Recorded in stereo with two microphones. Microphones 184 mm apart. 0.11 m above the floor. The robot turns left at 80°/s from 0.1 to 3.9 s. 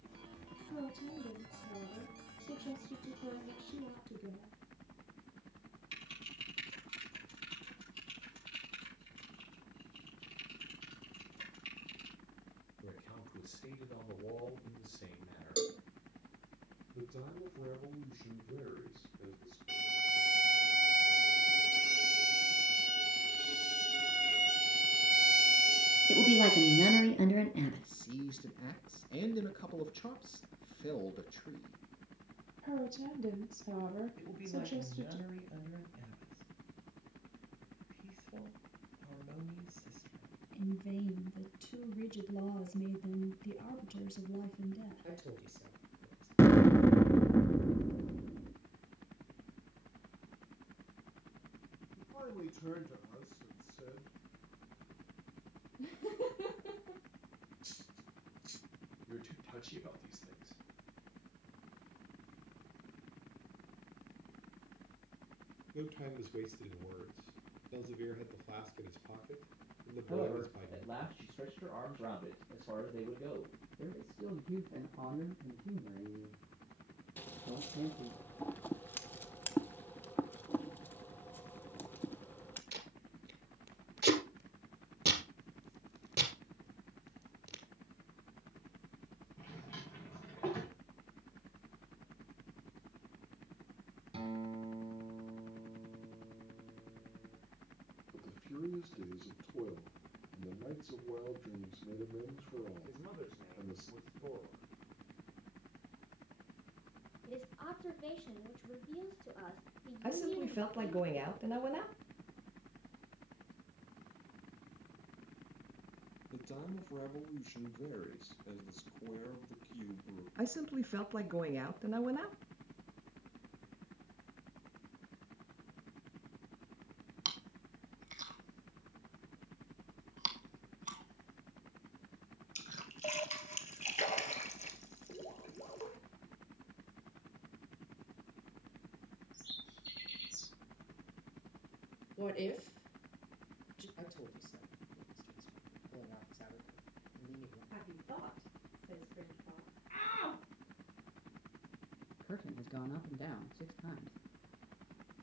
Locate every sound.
0.7 s a woman speaking: 175° left, 4 m; by 4.6 s 85° right, 4 m
5.9 s typing on a keyboard: 30° right (ahead or behind), 8.5 m
12.8 s a man speaking: 70° left (ahead or behind), 3.5 m
15.6 s a cowbell: 25° right (ahead or behind), 0.8 m
16.9 s a man speaking: 65° right (ahead or behind), 4.5 m
19.7 s a violin: 45° left (ahead or behind), 0.9 m
26.1 s a woman speaking: 35° left (ahead or behind), 1.9 m
27.7 s a man speaking: 25° left (ahead or behind), 1.3 m
32.6 s a woman speaking: 45° right (ahead or behind), 3.5 m
34.2 s a woman speaking: 60° right (ahead or behind), 3 m
40.5 s a woman speaking: 50° left (ahead or behind), 2.5 m
45.0 s a man speaking: 60° right (ahead or behind), 3.5 m
46.4 s an explosion: 15° left (ahead or behind), 0.6 m
52.0 s a man speaking: 15° left (ahead or behind), 6.5 m
55.8 s laughter: 45° left (ahead or behind), 4.5 m
57.6 s a dropped coin: 55° right (ahead or behind), 6 m
59.1 s a man speaking: 5° right (ahead or behind), 6 m
65.7 s a man speaking: 60° right (ahead or behind), 2.5 m
70.1 s a man speaking: 10° right (ahead or behind), 3.5 m
73.8 s a man speaking: 35° right (ahead or behind), 7 m
77.2 s scissors: 10° left (ahead or behind), 0.6 m
82.7 s tape being pulled: 65° right (ahead or behind), 1.6 m
89.4 s a drawer: 15° left (ahead or behind), 5.5 m
94.1 s a guitar: 30° right (ahead or behind), 1.8 m
98.1 s a man speaking: centre (ahead or behind), 7 m
102.9 s a man speaking: 20° right (ahead or behind), 8 m
107.3 s a woman speaking: 5° left (ahead or behind), 4 m
110.0 s a woman speaking: 10° right (ahead or behind), 2.5 m
116.3 s a man speaking: 35° left (ahead or behind), 2 m
120.3 s a woman speaking: 15° right (ahead or behind), 1.2 m
127.2 s chewing: 45° right (ahead or behind), 1.1 m
132.6 s a splash: 40° left (ahead or behind), 1.0 m
139.3 s a bird: 80° right, 5.5 m
142.2 s a woman speaking: 50° left (ahead or behind), 2.5 m
144.0 s a man speaking: 50° left (ahead or behind), 3 m
147.7 s a woman speaking: 45° right (ahead or behind), 7 m
149.9 s a shout: 40° left (ahead or behind), 1.4 m
152.2 s a man speaking: 25° left (ahead or behind), 1.7 m